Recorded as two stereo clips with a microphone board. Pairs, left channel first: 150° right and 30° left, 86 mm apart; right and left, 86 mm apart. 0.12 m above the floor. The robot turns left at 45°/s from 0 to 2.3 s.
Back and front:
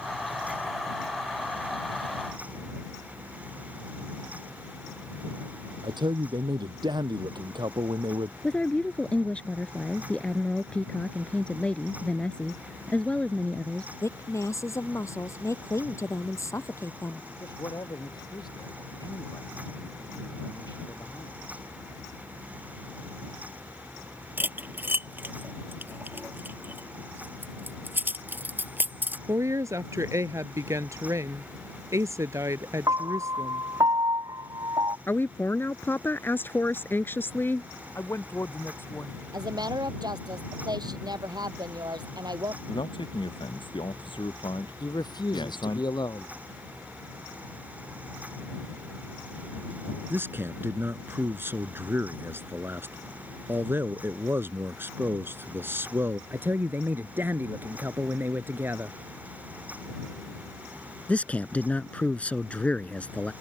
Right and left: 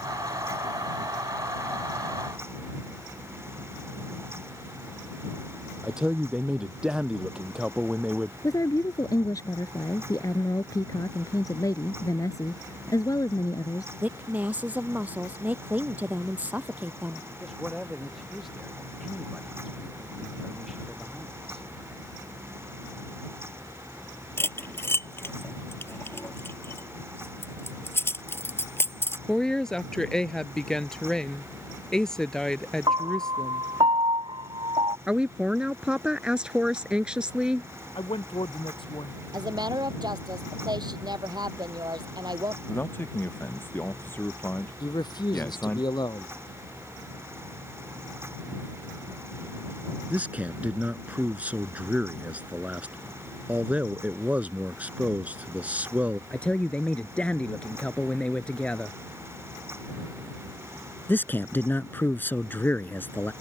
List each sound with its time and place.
5.8 s a man speaking: 10° left
8.4 s a woman speaking: 80° right
14.0 s a woman speaking: 160° left
17.4 s a man speaking: 175° left
24.4 s cutlery clinking: 35° right
29.3 s a woman speaking: 10° right
32.9 s a piano: 75° left
35.1 s a woman speaking: 165° left
38.0 s a man speaking: 90° right
39.3 s a woman speaking: 60° left
42.7 s a man speaking: 155° right
44.8 s a man speaking: 120° right
50.1 s a man speaking: 40° left
56.3 s a man speaking: 20° right
61.1 s a man speaking: 105° right